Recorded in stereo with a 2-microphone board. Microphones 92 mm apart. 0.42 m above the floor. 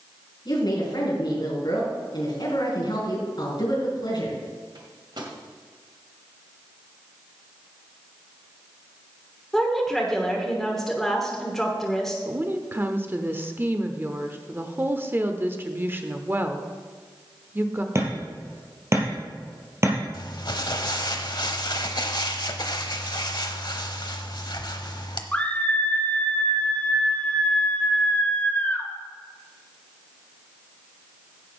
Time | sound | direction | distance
0.5 | a woman speaking | 55° left (ahead or behind) | 4.5 m
4.8 | a microwave | 60° right (ahead or behind) | 2 m
9.5 | a woman speaking | 5° left (ahead or behind) | 1.4 m
12.2 | a woman speaking | 25° right (ahead or behind) | 0.8 m
17.9 | hammering | 35° right (ahead or behind) | 3 m
20.1 | crumpling | 55° left (ahead or behind) | 0.9 m
25.3 | a scream | 15° left (ahead or behind) | 1.3 m